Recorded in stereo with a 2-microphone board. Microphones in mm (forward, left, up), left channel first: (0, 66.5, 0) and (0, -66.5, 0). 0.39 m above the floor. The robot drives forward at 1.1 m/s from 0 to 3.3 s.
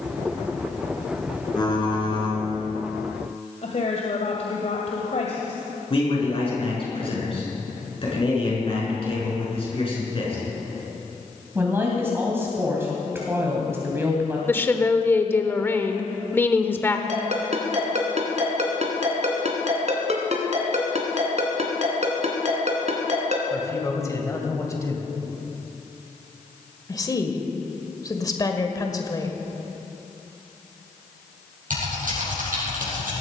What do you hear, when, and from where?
1.5 s typing on a keyboard: 30° left (ahead or behind), 3.5 m; by 2.4 s 40° left (ahead or behind), 3 m
3.6 s a woman speaking: 60° left (ahead or behind), 1.8 m
5.9 s a man speaking: 45° left (ahead or behind), 6 m
11.6 s a woman speaking: 15° right (ahead or behind), 2.5 m
14.5 s a woman speaking: 15° left (ahead or behind), 1.0 m
17.1 s a ringtone: 55° right (ahead or behind), 2.5 m
23.5 s a man speaking: 25° left (ahead or behind), 2 m
26.9 s a woman speaking: 30° left (ahead or behind), 1.7 m
31.7 s typing on a keyboard: 85° right, 6 m